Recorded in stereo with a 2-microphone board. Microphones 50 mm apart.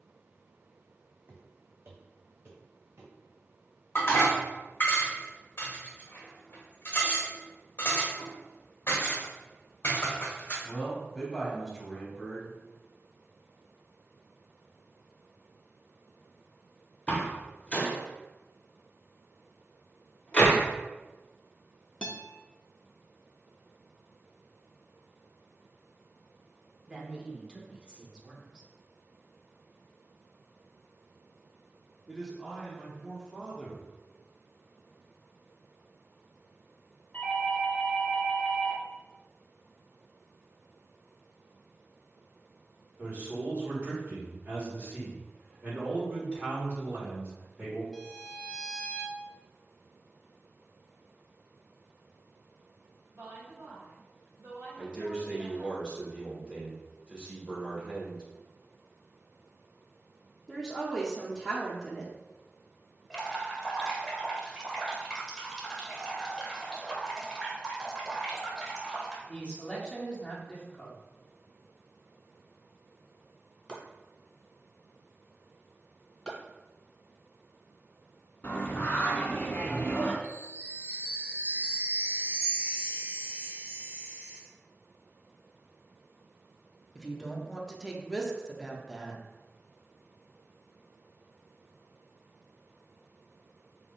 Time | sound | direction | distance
1.3 | footsteps | 55° right (ahead or behind) | 1.1 m
4.0 | dishes clattering | 55° left (ahead or behind) | 1.1 m
10.6 | a man speaking | 20° left (ahead or behind) | 1.5 m
17.1 | a door slam | 25° left (ahead or behind) | 1.2 m
22.0 | a guitar | 25° left (ahead or behind) | 0.5 m
26.9 | a man speaking | 20° right (ahead or behind) | 1.0 m
32.1 | a man speaking | 5° right (ahead or behind) | 0.8 m
37.1 | a doorbell | 30° left (ahead or behind) | 1.3 m
43.0 | a man speaking | 35° right (ahead or behind) | 1.9 m
47.9 | a violin | 15° left (ahead or behind) | 0.5 m
53.1 | a woman speaking | 50° right (ahead or behind) | 1.7 m
54.8 | a man speaking | 20° right (ahead or behind) | 1.7 m
60.5 | a woman speaking | centre (ahead or behind) | 0.8 m
63.1 | dripping | centre (ahead or behind) | 1.6 m
69.3 | a man speaking | 25° left (ahead or behind) | 1.3 m
73.7 | chopping | 15° left (ahead or behind) | 1.4 m
78.4 | singing | 45° left (ahead or behind) | 0.7 m
80.2 | a chime | 65° right (ahead or behind) | 1.1 m
87.0 | a woman speaking | centre (ahead or behind) | 0.7 m